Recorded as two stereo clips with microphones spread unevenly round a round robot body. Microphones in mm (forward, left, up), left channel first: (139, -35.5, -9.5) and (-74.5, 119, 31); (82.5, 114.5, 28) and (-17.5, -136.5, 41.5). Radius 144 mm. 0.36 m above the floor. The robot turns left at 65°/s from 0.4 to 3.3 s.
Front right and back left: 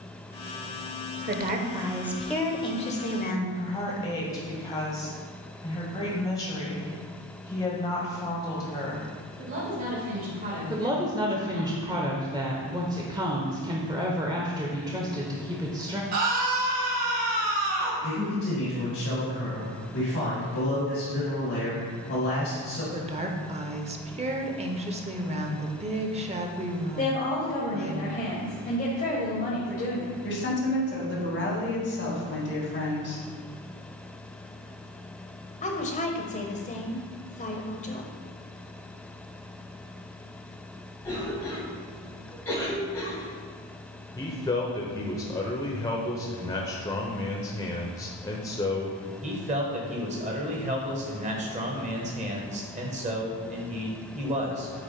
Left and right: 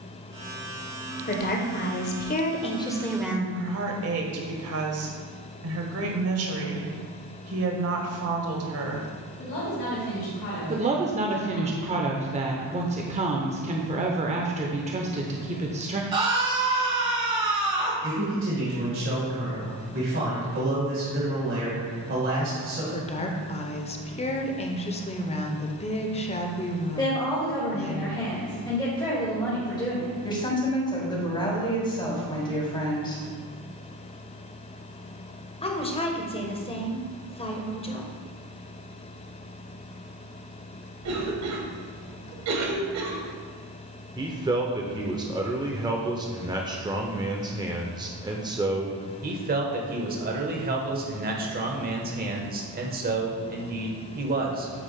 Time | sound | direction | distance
1.3 | a woman speaking | 105° left | 1.1 m
3.6 | a woman speaking | 105° right | 1.6 m
9.4 | a woman speaking | 110° left | 2.5 m
10.7 | a woman speaking | 140° right | 0.9 m
16.1 | a scream | straight behind | 2 m
18.0 | a man speaking | 75° right | 2.5 m
22.9 | a woman speaking | 90° left | 0.9 m
27.0 | a woman speaking | straight ahead | 1.8 m
30.2 | a woman speaking | straight ahead | 3 m
35.6 | a woman speaking | 10° left | 1.3 m
41.0 | a cough | 110° right | 1.8 m
44.2 | a man speaking | 55° right | 0.8 m
49.2 | a man speaking | 155° right | 1.3 m